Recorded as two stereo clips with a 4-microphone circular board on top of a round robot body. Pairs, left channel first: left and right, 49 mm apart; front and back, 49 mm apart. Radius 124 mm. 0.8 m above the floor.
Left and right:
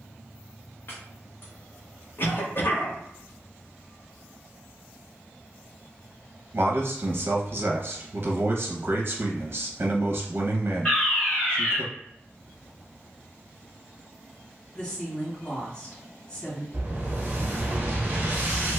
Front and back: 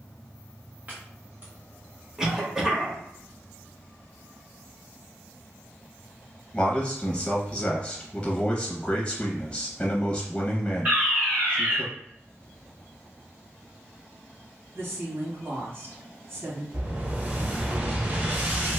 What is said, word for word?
Modest and self-possessed, with a voice of great sweetness and a most winning manner, she could. The Sea Link lost. Seven.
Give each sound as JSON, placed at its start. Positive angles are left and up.
{"t": 0.9, "sound": "chopping", "azimuth_deg": 125, "distance_m": 1.5}
{"t": 2.2, "sound": "a cough", "azimuth_deg": 105, "distance_m": 1.1}
{"t": 6.5, "sound": "a man speaking", "azimuth_deg": -65, "distance_m": 0.8}
{"t": 10.8, "sound": "a fire alarm", "azimuth_deg": 150, "distance_m": 1.9}
{"t": 14.8, "sound": "a woman speaking", "azimuth_deg": 145, "distance_m": 1.8}
{"t": 16.7, "sound": "an explosion", "azimuth_deg": -135, "distance_m": 1.0}